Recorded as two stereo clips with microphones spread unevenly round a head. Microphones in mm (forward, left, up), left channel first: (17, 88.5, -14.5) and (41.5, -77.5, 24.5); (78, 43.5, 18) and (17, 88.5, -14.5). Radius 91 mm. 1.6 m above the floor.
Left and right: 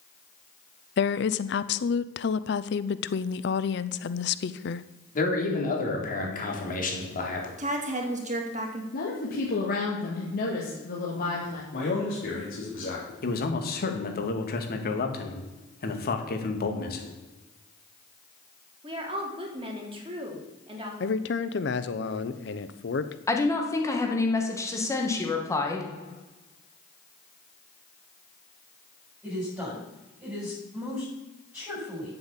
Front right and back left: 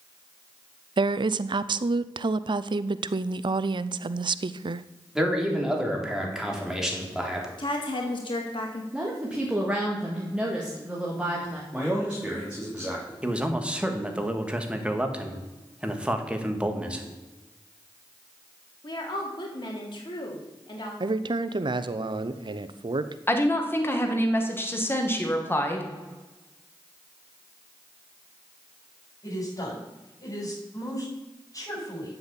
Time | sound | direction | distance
1.0 | a woman speaking | 130° left | 0.5 m
5.2 | a man speaking | 55° left | 4 m
7.6 | a woman speaking | 35° right | 3 m
8.9 | a woman speaking | 65° left | 2.5 m
11.7 | a man speaking | 65° left | 3.5 m
13.2 | a man speaking | 65° left | 2 m
18.8 | a woman speaking | 25° right | 3.5 m
21.0 | a man speaking | 130° left | 0.8 m
23.3 | a woman speaking | 25° left | 1.8 m
29.2 | a woman speaking | 5° right | 7 m